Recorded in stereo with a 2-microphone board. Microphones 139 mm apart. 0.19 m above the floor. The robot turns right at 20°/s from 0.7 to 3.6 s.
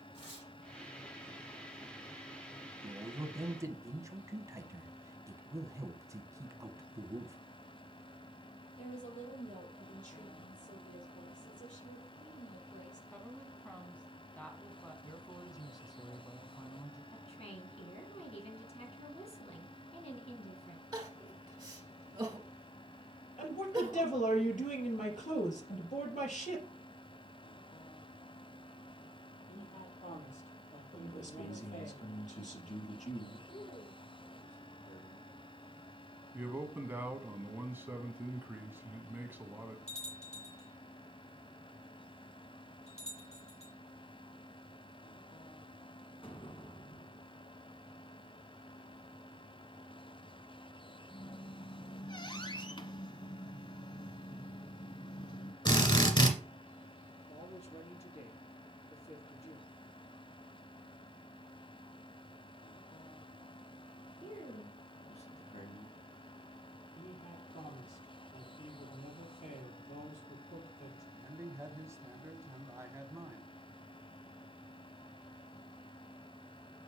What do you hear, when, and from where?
0.1 s tearing paper: 40° left (ahead or behind), 5.5 m
2.8 s a man speaking: 25° right (ahead or behind), 1.1 m
8.8 s a woman speaking: 75° left (ahead or behind), 5.5 m
13.1 s a woman speaking: 15° left (ahead or behind), 1.3 m
15.0 s a man speaking: 30° left (ahead or behind), 1.2 m
17.1 s a woman speaking: 50° left (ahead or behind), 2.5 m
20.9 s crying: 30° right (ahead or behind), 2.5 m
23.4 s a woman speaking: 70° left (ahead or behind), 3.5 m
29.5 s a man speaking: 75° left (ahead or behind), 6 m
30.9 s a man speaking: 70° left (ahead or behind), 3.5 m
33.5 s a man speaking: 75° left (ahead or behind), 6 m
36.3 s a man speaking: 15° right (ahead or behind), 1.5 m
39.9 s a bell: 60° left (ahead or behind), 3 m
46.2 s an explosion: 40° left (ahead or behind), 1.4 m
51.1 s a squeak: 35° left (ahead or behind), 0.6 m
55.6 s a drill: 35° left (ahead or behind), 1.9 m
57.3 s a man speaking: 55° left (ahead or behind), 3 m
64.2 s a man speaking: 55° left (ahead or behind), 3 m
67.0 s a man speaking: 70° left (ahead or behind), 5 m
71.2 s a man speaking: 20° right (ahead or behind), 1.0 m